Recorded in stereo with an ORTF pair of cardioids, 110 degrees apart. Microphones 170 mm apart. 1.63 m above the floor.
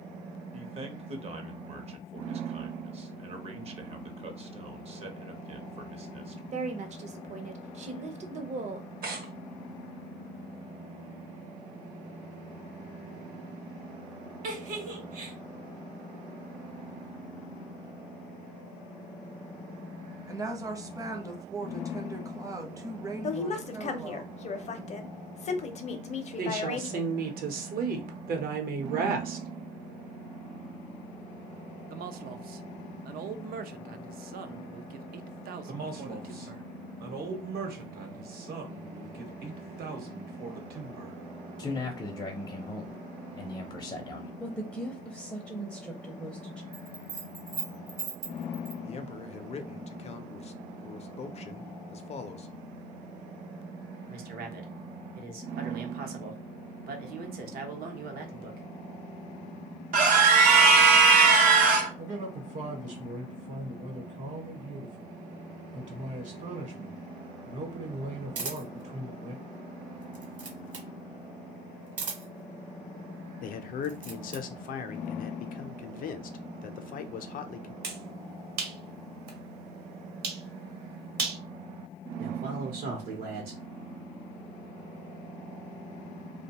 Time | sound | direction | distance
0.5 | a man speaking | 40° right | 0.8 m
6.5 | a woman speaking | 45° right | 0.7 m
9.0 | tearing paper | 60° right | 1.1 m
14.4 | a giggle | 50° right | 1.0 m
20.3 | a woman speaking | 20° right | 0.7 m
23.2 | a woman speaking | 40° left | 0.6 m
26.4 | a woman speaking | 60° right | 0.9 m
31.9 | a man speaking | 60° right | 0.5 m
35.7 | a man speaking | 70° right | 1.1 m
41.6 | a man speaking | 30° left | 0.6 m
44.4 | a woman speaking | straight ahead | 0.6 m
46.7 | a bell | 20° right | 0.6 m
48.8 | a man speaking | 40° left | 0.5 m
54.1 | a man speaking | 65° right | 0.9 m
59.9 | a scream | 55° right | 0.5 m
62.0 | a man speaking | 45° right | 1.2 m
68.3 | a camera shutter | 50° right | 1.3 m
73.4 | a man speaking | 55° left | 0.5 m
77.8 | a finger snap | 70° right | 1.1 m
82.2 | a man speaking | 60° right | 0.9 m